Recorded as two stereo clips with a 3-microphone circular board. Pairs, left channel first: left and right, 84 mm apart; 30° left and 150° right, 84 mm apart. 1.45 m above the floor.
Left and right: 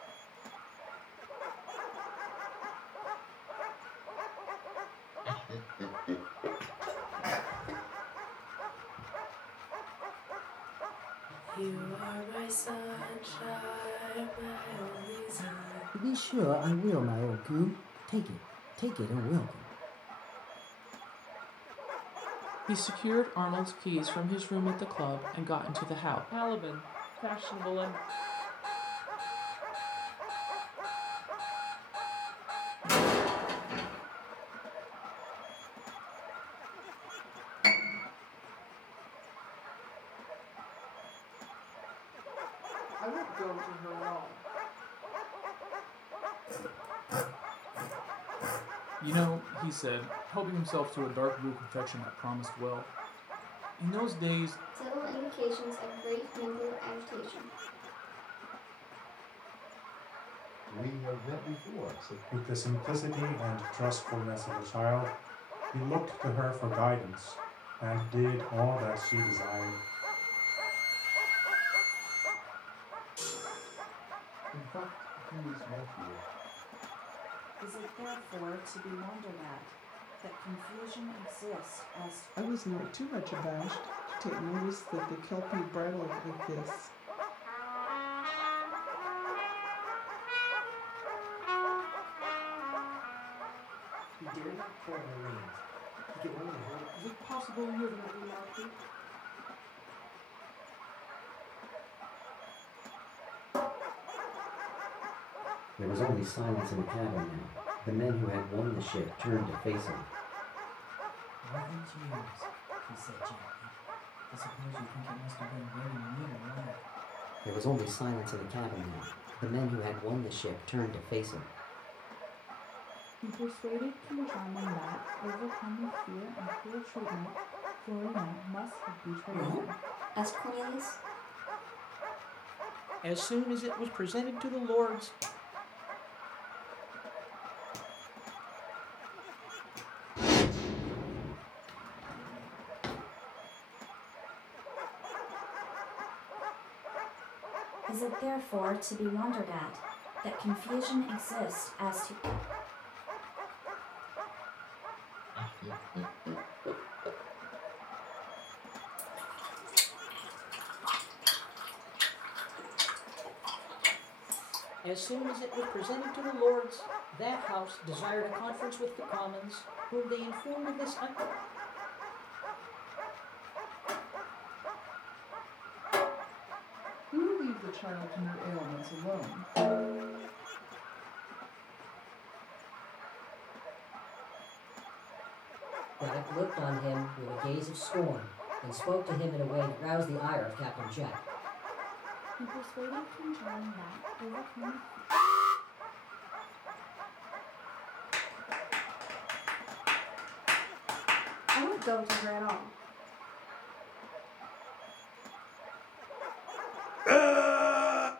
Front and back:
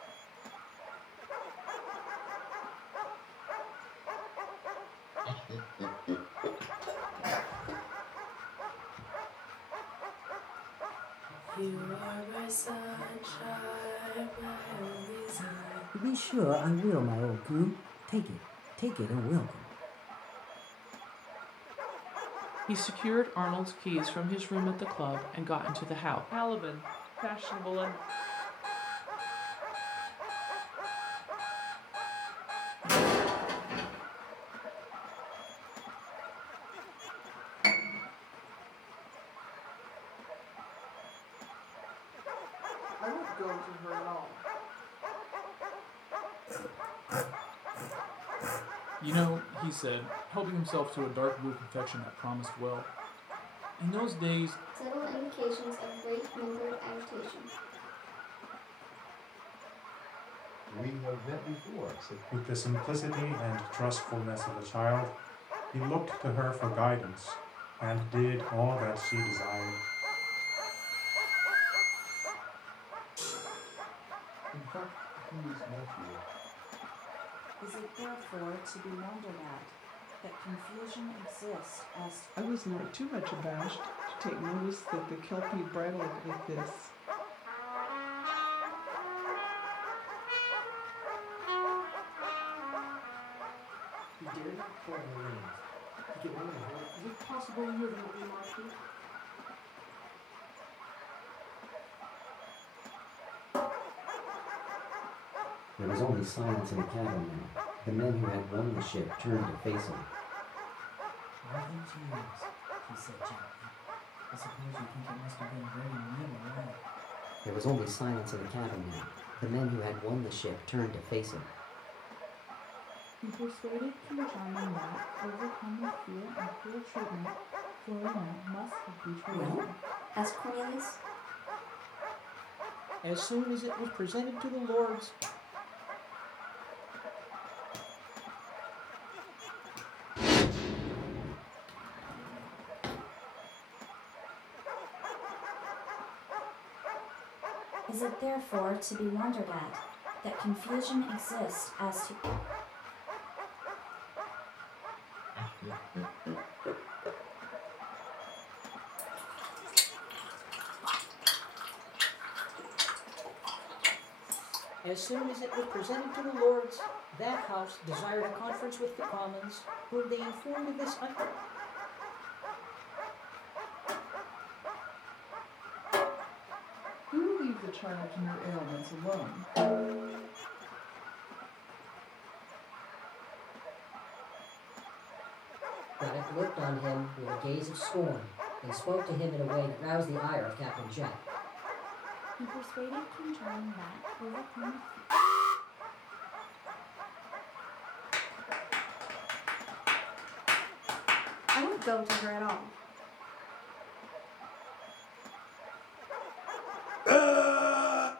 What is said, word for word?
To be sure, I will, my old goon. Take it. Take it and welcome. He secured Arnold's keys from his room at the club and got into the house. Caliban, fashionable and... I won't go to her at all. You know, he said, helping himself to a dark blue confection that promised well. In those days, subtle indications of great mental agitation. We have met before, said. With the simplicity and trustfulness of a child, he looked to her for guidance and did all that she desired. In fact, he is nephew. Is it therefore to be wondered at that confusion exists as... I was not too much abashed to take notice that the Kelpie bridled with this. He dared not pull her reins. He could only hold. Is it possible you have not remarked it? There was only silence in the cabin now. The men who had won the ship turned to face him. Eleven years, he said gently. I suppose you think it must have been very near alive. There was only silence in the cabin now. The men who had won the ship turned to face him. He persuaded King Charming that, overcome with fear and cruel treatment, Florina must have betrayed him. Asked Cornelius. As soon as it was presented to the lords, is it therefore to be wondered at that confusion exists as to... As soon as it was presented to the lords, that house desired a conference with the commons, whom they informed of this... Un- the child to her ailments alone. Braddock looked on him with a gaze of scorn and spoke to him in a way that roused the ire of Captain Jack. He persuaded King Charming that, overcome... I won't go to her at all. Uh,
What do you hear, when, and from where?
5.2 s laughter: 15° left, 0.7 m
6.6 s a sneeze: 165° right, 1.1 m
11.3 s singing: 155° left, 3 m
15.9 s a man speaking: 100° right, 0.5 m
22.7 s a woman speaking: 105° left, 0.5 m
26.3 s a woman speaking: 110° left, 0.5 m
28.1 s an alarm clock: 25° right, 1.5 m
32.8 s a door slam: 145° left, 1.8 m
37.6 s a piano: 110° right, 1.4 m
43.0 s a woman speaking: 165° left, 2 m
46.5 s sawing: 80° left, 0.5 m
49.0 s a man speaking: 130° right, 0.5 m
54.8 s a woman speaking: 120° right, 1.6 m
60.7 s a man speaking: 125° left, 2 m
62.3 s a man speaking: 55° right, 1.0 m
69.0 s a flute: 155° left, 3 m
71.3 s a bird: 120° left, 0.9 m
73.2 s a chime: 165° left, 2.0 m
74.5 s a man speaking: 125° left, 0.9 m
77.6 s a woman speaking: 20° right, 0.7 m
82.4 s a woman speaking: 135° left, 0.7 m
87.5 s a trumpet: 165° left, 2.5 m
94.2 s a man speaking: 140° right, 1.4 m
97.0 s a woman speaking: 155° left, 2 m
103.5 s a cupboard door: 100° right, 0.9 m
105.8 s a man speaking: 90° left, 1.2 m
111.4 s a man speaking: 150° left, 2.5 m
117.5 s a man speaking: 65° left, 0.7 m
123.2 s a woman speaking: straight behind, 0.6 m
129.3 s a woman speaking: 85° right, 1.2 m
133.0 s a man speaking: straight behind, 0.6 m
135.2 s a finger snap: 135° right, 0.9 m
140.2 s a whoosh: 120° left, 1.2 m
141.7 s a drawer: 160° left, 0.6 m
147.9 s a woman speaking: 15° right, 1.1 m
152.2 s tapping: 105° right, 1.7 m
155.3 s laughter: 85° right, 0.6 m
159.0 s chewing: 125° left, 2 m
164.8 s a man speaking: 70° left, 0.8 m
171.2 s a cupboard door: 160° left, 3 m
177.1 s a woman speaking: 40° right, 0.7 m
179.6 s a snare drum: 145° right, 1.2 m
186.0 s a man speaking: 135° left, 2 m
192.4 s a woman speaking: 55° right, 0.9 m
195.1 s an alarm: 35° right, 1.2 m
198.1 s a clap: 30° right, 1.1 m
201.5 s a woman speaking: 60° right, 0.9 m
207.1 s a shout: 15° left, 0.7 m